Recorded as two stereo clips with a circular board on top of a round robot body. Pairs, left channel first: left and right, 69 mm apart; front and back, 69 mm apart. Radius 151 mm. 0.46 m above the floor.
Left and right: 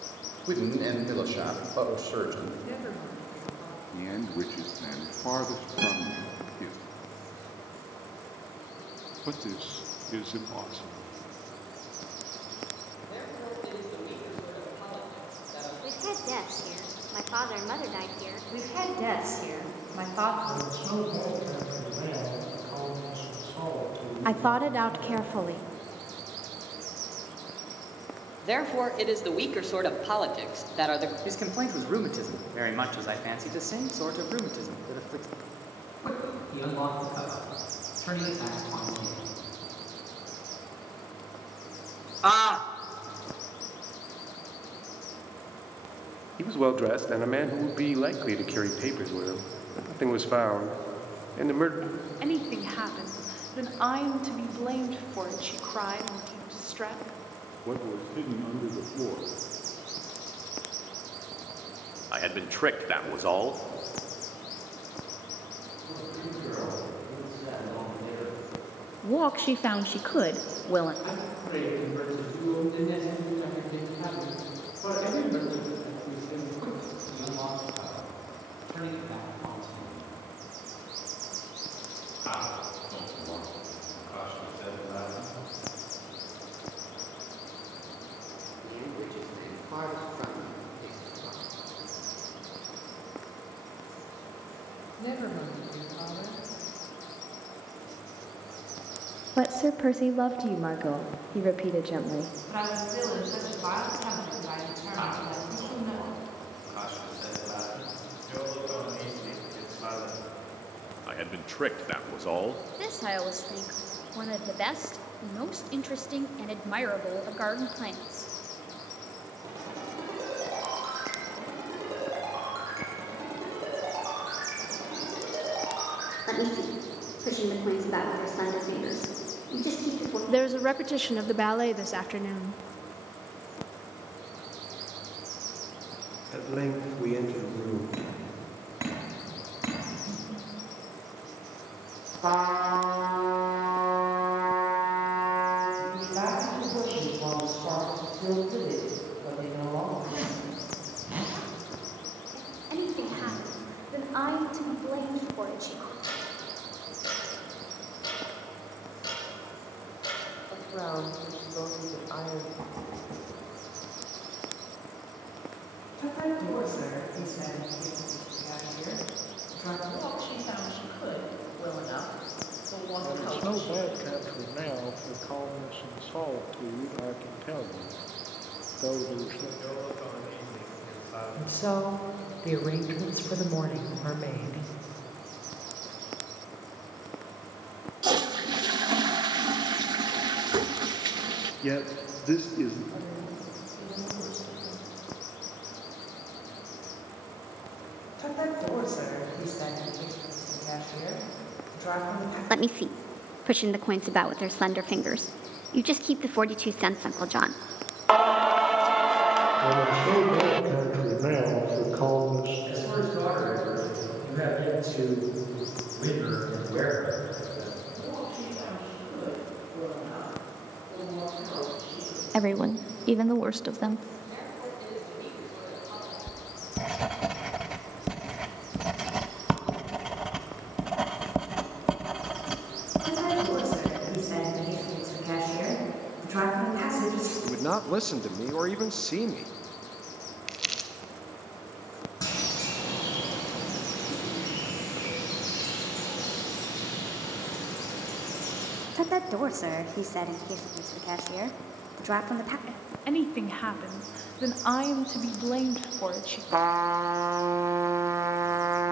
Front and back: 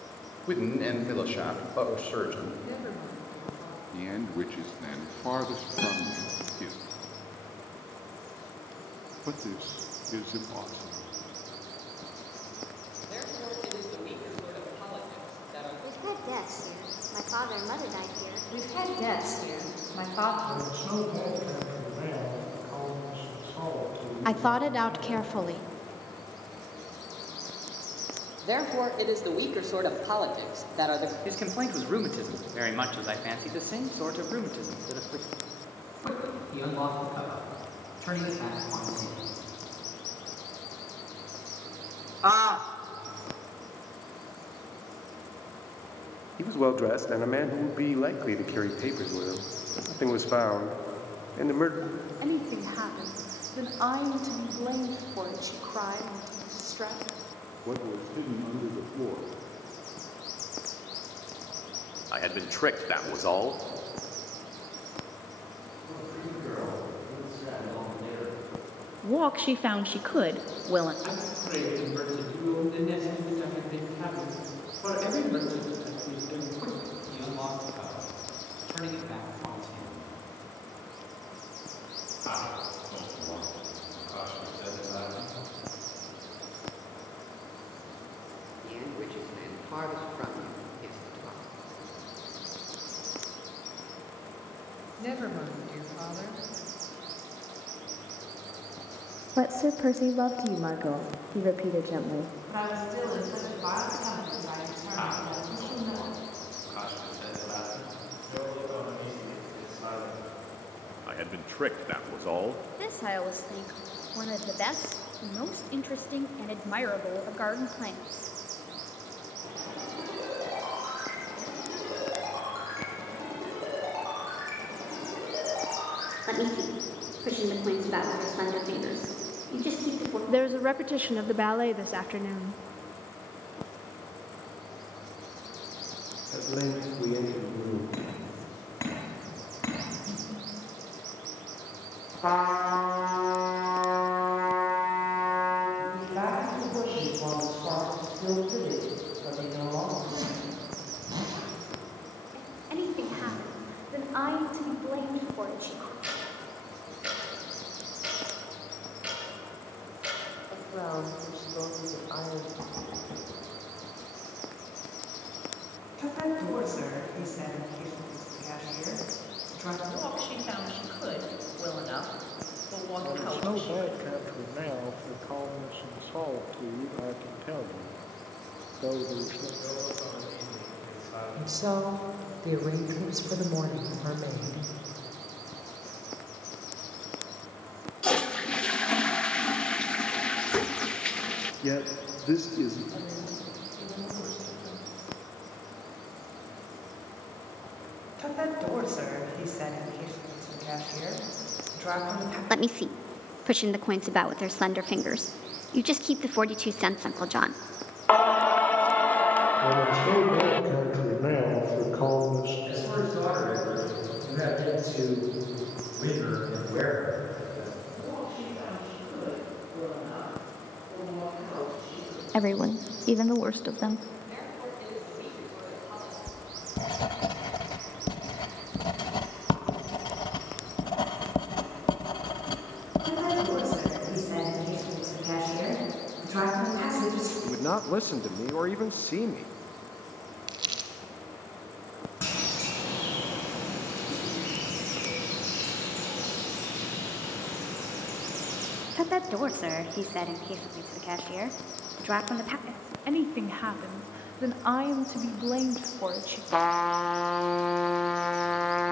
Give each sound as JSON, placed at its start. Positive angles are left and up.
{"t": 0.5, "sound": "a man speaking", "azimuth_deg": -70, "distance_m": 2.0}
{"t": 2.6, "sound": "a woman speaking", "azimuth_deg": 30, "distance_m": 3.0}
{"t": 3.9, "sound": "a man speaking", "azimuth_deg": 65, "distance_m": 1.1}
{"t": 5.8, "sound": "a guitar", "azimuth_deg": -70, "distance_m": 7.5}
{"t": 9.2, "sound": "a man speaking", "azimuth_deg": -160, "distance_m": 1.3}
{"t": 13.1, "sound": "a man speaking", "azimuth_deg": 85, "distance_m": 3.5}
{"t": 15.8, "sound": "a woman speaking", "azimuth_deg": -145, "distance_m": 1.7}
{"t": 18.5, "sound": "a woman speaking", "azimuth_deg": -40, "distance_m": 3.5}
{"t": 20.4, "sound": "a man speaking", "azimuth_deg": -120, "distance_m": 4.5}
{"t": 24.2, "sound": "a woman speaking", "azimuth_deg": -75, "distance_m": 1.2}
{"t": 28.4, "sound": "a man speaking", "azimuth_deg": -175, "distance_m": 1.6}
{"t": 31.2, "sound": "a man speaking", "azimuth_deg": -120, "distance_m": 1.9}
{"t": 36.0, "sound": "a man speaking", "azimuth_deg": 55, "distance_m": 6.5}
{"t": 42.2, "sound": "a scream", "azimuth_deg": -175, "distance_m": 1.0}
{"t": 46.4, "sound": "a man speaking", "azimuth_deg": -25, "distance_m": 1.6}
{"t": 51.8, "sound": "a woman speaking", "azimuth_deg": -165, "distance_m": 1.9}
{"t": 57.6, "sound": "a man speaking", "azimuth_deg": -150, "distance_m": 1.7}
{"t": 62.1, "sound": "a man speaking", "azimuth_deg": -35, "distance_m": 1.3}
{"t": 65.9, "sound": "a man speaking", "azimuth_deg": -110, "distance_m": 10.0}
{"t": 69.0, "sound": "a woman speaking", "azimuth_deg": 125, "distance_m": 0.9}
{"t": 71.0, "sound": "a woman speaking", "azimuth_deg": 80, "distance_m": 8.0}
{"t": 76.6, "sound": "a man speaking", "azimuth_deg": -90, "distance_m": 5.5}
{"t": 82.2, "sound": "a man speaking", "azimuth_deg": 35, "distance_m": 4.5}
{"t": 88.6, "sound": "a man speaking", "azimuth_deg": -105, "distance_m": 2.5}
{"t": 95.0, "sound": "a woman speaking", "azimuth_deg": 95, "distance_m": 3.0}
{"t": 99.4, "sound": "a woman speaking", "azimuth_deg": -165, "distance_m": 1.1}
{"t": 102.5, "sound": "a woman speaking", "azimuth_deg": -140, "distance_m": 4.5}
{"t": 104.9, "sound": "a man speaking", "azimuth_deg": -55, "distance_m": 5.0}
{"t": 108.3, "sound": "a man speaking", "azimuth_deg": -170, "distance_m": 6.0}
{"t": 111.1, "sound": "a man speaking", "azimuth_deg": 180, "distance_m": 1.0}
{"t": 112.8, "sound": "a woman speaking", "azimuth_deg": -20, "distance_m": 1.3}
{"t": 119.4, "sound": "a ringtone", "azimuth_deg": -130, "distance_m": 8.0}
{"t": 126.3, "sound": "a woman speaking", "azimuth_deg": 125, "distance_m": 2.5}
{"t": 130.3, "sound": "a woman speaking", "azimuth_deg": 180, "distance_m": 0.8}
{"t": 136.3, "sound": "a man speaking", "azimuth_deg": -5, "distance_m": 2.5}
{"t": 137.9, "sound": "hammering", "azimuth_deg": -50, "distance_m": 5.0}
{"t": 140.1, "sound": "a snare drum", "azimuth_deg": -110, "distance_m": 3.0}
{"t": 142.2, "sound": "a trumpet", "azimuth_deg": -80, "distance_m": 7.5}
{"t": 145.8, "sound": "a woman speaking", "azimuth_deg": -120, "distance_m": 3.5}
{"t": 150.0, "sound": "a zipper", "azimuth_deg": -160, "distance_m": 2.5}
{"t": 152.3, "sound": "a woman speaking", "azimuth_deg": -125, "distance_m": 2.5}
{"t": 156.0, "sound": "ticking", "azimuth_deg": 105, "distance_m": 5.0}
{"t": 160.5, "sound": "a woman speaking", "azimuth_deg": 25, "distance_m": 2.5}
{"t": 162.6, "sound": "knocking", "azimuth_deg": -130, "distance_m": 3.0}
{"t": 166.0, "sound": "a woman speaking", "azimuth_deg": 90, "distance_m": 6.5}
{"t": 169.8, "sound": "a woman speaking", "azimuth_deg": 75, "distance_m": 4.0}
{"t": 173.0, "sound": "a man speaking", "azimuth_deg": 150, "distance_m": 1.4}
{"t": 179.6, "sound": "a man speaking", "azimuth_deg": 25, "distance_m": 3.5}
{"t": 181.4, "sound": "a woman speaking", "azimuth_deg": 150, "distance_m": 2.5}
{"t": 188.0, "sound": "a toilet flushing", "azimuth_deg": -75, "distance_m": 0.6}
{"t": 191.6, "sound": "a man speaking", "azimuth_deg": 25, "distance_m": 1.2}
{"t": 192.9, "sound": "a woman speaking", "azimuth_deg": -65, "distance_m": 3.5}
{"t": 198.2, "sound": "a woman speaking", "azimuth_deg": 105, "distance_m": 4.0}
{"t": 202.5, "sound": "a woman speaking", "azimuth_deg": -125, "distance_m": 0.7}
{"t": 208.1, "sound": "singing", "azimuth_deg": -15, "distance_m": 0.8}
{"t": 209.6, "sound": "a man speaking", "azimuth_deg": -45, "distance_m": 2.5}
{"t": 212.7, "sound": "a man speaking", "azimuth_deg": -130, "distance_m": 10.0}
{"t": 217.9, "sound": "a woman speaking", "azimuth_deg": -105, "distance_m": 9.0}
{"t": 222.3, "sound": "a woman speaking", "azimuth_deg": -20, "distance_m": 0.8}
{"t": 224.2, "sound": "a man speaking", "azimuth_deg": -115, "distance_m": 5.5}
{"t": 226.3, "sound": "writing", "azimuth_deg": -10, "distance_m": 0.5}
{"t": 233.1, "sound": "a woman speaking", "azimuth_deg": -135, "distance_m": 8.5}
{"t": 237.4, "sound": "a man speaking", "azimuth_deg": 15, "distance_m": 0.8}
{"t": 240.5, "sound": "crumpling", "azimuth_deg": 175, "distance_m": 0.5}
{"t": 242.2, "sound": "a bird", "azimuth_deg": 55, "distance_m": 6.0}
{"t": 248.9, "sound": "a woman speaking", "azimuth_deg": -115, "distance_m": 1.1}
{"t": 252.7, "sound": "a woman speaking", "azimuth_deg": 150, "distance_m": 1.4}
{"t": 256.5, "sound": "a trumpet", "azimuth_deg": -85, "distance_m": 1.0}